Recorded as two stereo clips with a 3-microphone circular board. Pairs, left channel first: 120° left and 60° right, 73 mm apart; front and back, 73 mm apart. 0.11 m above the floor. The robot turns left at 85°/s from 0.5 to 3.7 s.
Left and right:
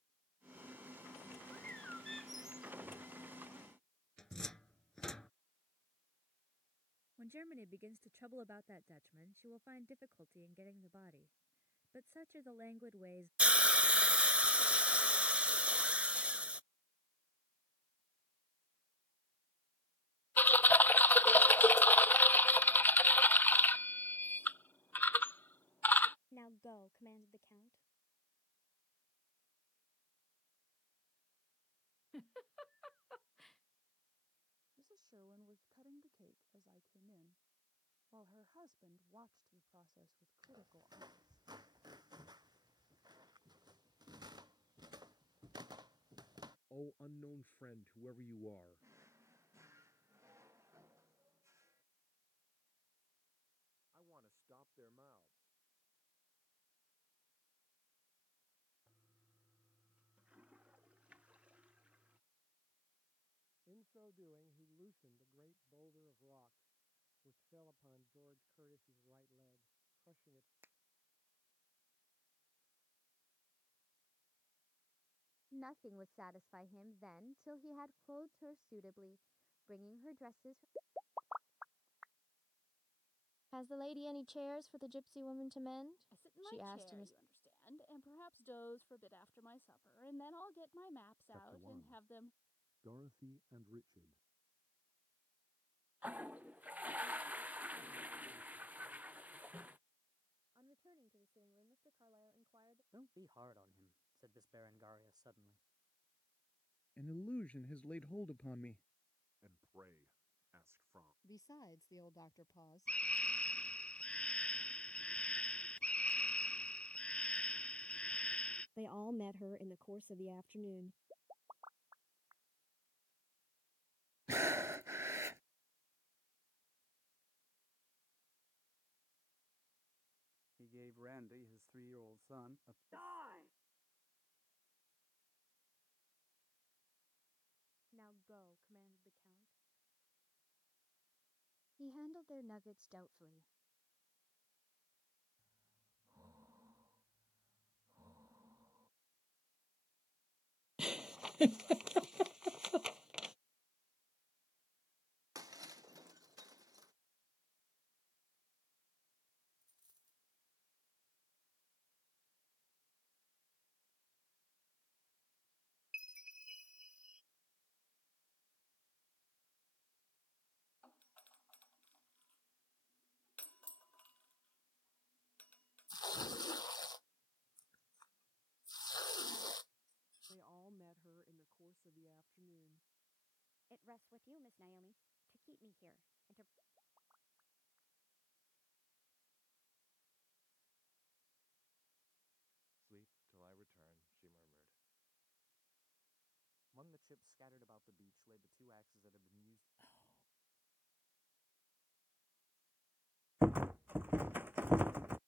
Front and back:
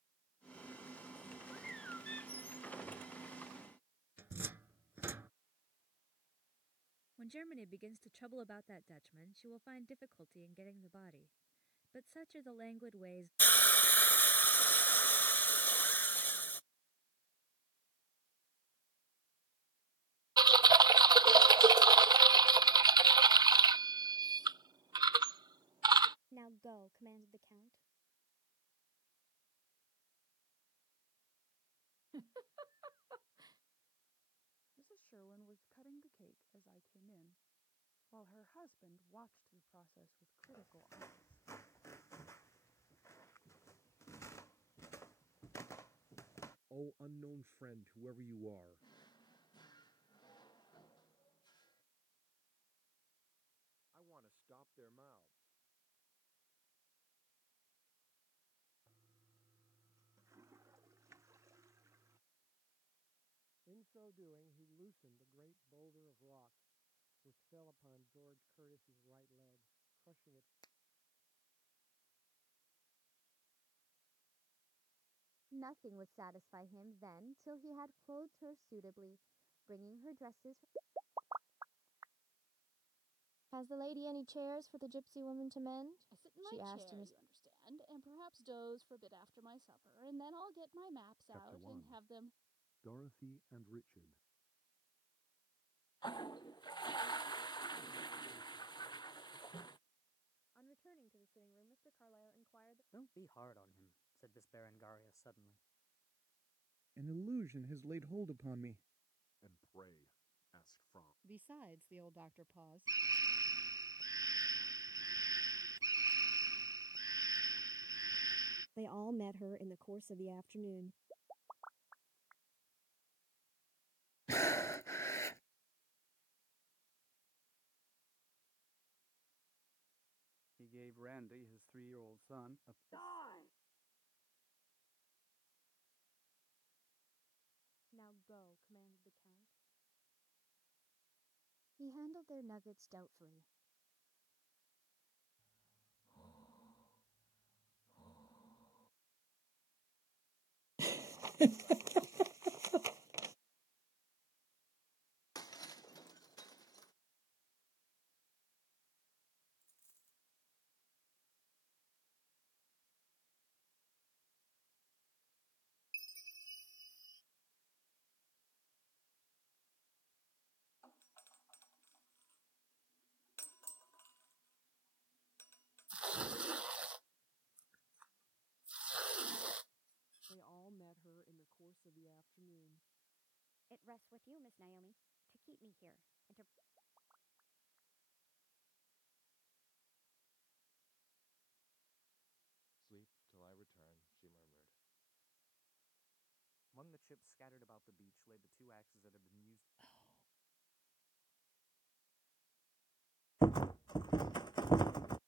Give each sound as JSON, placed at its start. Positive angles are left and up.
{"t": 1.5, "sound": "a bird", "azimuth_deg": 95}
{"t": 4.2, "sound": "a cupboard door", "azimuth_deg": -165}
{"t": 7.2, "sound": "a woman speaking", "azimuth_deg": -85}
{"t": 13.4, "sound": "a hiss", "azimuth_deg": -10}
{"t": 20.4, "sound": "typing on a keyboard", "azimuth_deg": 180}
{"t": 26.3, "sound": "a woman speaking", "azimuth_deg": 155}
{"t": 32.1, "sound": "a giggle", "azimuth_deg": -155}
{"t": 34.8, "sound": "a woman speaking", "azimuth_deg": -70}
{"t": 40.4, "sound": "a squeak", "azimuth_deg": -50}
{"t": 46.7, "sound": "a man speaking", "azimuth_deg": 160}
{"t": 48.8, "sound": "a drawer", "azimuth_deg": -15}
{"t": 53.9, "sound": "a man speaking", "azimuth_deg": -110}
{"t": 58.9, "sound": "a toilet flushing", "azimuth_deg": -135}
{"t": 63.7, "sound": "a man speaking", "azimuth_deg": -120}
{"t": 70.6, "sound": "a finger snap", "azimuth_deg": -5}
{"t": 75.5, "sound": "a woman speaking", "azimuth_deg": -140}
{"t": 80.8, "sound": "a pop", "azimuth_deg": -145}
{"t": 83.5, "sound": "a woman speaking", "azimuth_deg": -145}
{"t": 86.1, "sound": "a woman speaking", "azimuth_deg": 180}
{"t": 91.3, "sound": "a man speaking", "azimuth_deg": -75}
{"t": 96.0, "sound": "a toilet flushing", "azimuth_deg": 5}
{"t": 100.5, "sound": "a woman speaking", "azimuth_deg": -70}
{"t": 102.9, "sound": "a man speaking", "azimuth_deg": -40}
{"t": 107.0, "sound": "a man speaking", "azimuth_deg": 180}
{"t": 109.4, "sound": "a man speaking", "azimuth_deg": -5}
{"t": 111.2, "sound": "a woman speaking", "azimuth_deg": 120}
{"t": 112.9, "sound": "a scream", "azimuth_deg": -170}
{"t": 118.8, "sound": "a woman speaking", "azimuth_deg": -125}
{"t": 121.1, "sound": "a pop", "azimuth_deg": -75}
{"t": 124.3, "sound": "breathing", "azimuth_deg": -30}
{"t": 130.6, "sound": "a man speaking", "azimuth_deg": -110}
{"t": 132.9, "sound": "a shout", "azimuth_deg": 5}
{"t": 137.9, "sound": "a woman speaking", "azimuth_deg": 0}
{"t": 141.8, "sound": "a woman speaking", "azimuth_deg": -135}
{"t": 145.4, "sound": "breathing", "azimuth_deg": -20}
{"t": 150.8, "sound": "a giggle", "azimuth_deg": -140}
{"t": 155.3, "sound": "breaking glass", "azimuth_deg": -30}
{"t": 159.6, "sound": "a dropped coin", "azimuth_deg": -55}
{"t": 165.9, "sound": "a chime", "azimuth_deg": 15}
{"t": 170.8, "sound": "a doorbell", "azimuth_deg": 50}
{"t": 175.9, "sound": "tearing paper", "azimuth_deg": 110}
{"t": 180.3, "sound": "a woman speaking", "azimuth_deg": -10}
{"t": 183.7, "sound": "a woman speaking", "azimuth_deg": -120}
{"t": 186.6, "sound": "a pop", "azimuth_deg": -115}
{"t": 192.8, "sound": "a man speaking", "azimuth_deg": -5}
{"t": 196.7, "sound": "a man speaking", "azimuth_deg": -55}
{"t": 199.8, "sound": "whispering", "azimuth_deg": 70}
{"t": 203.4, "sound": "a rattle", "azimuth_deg": 0}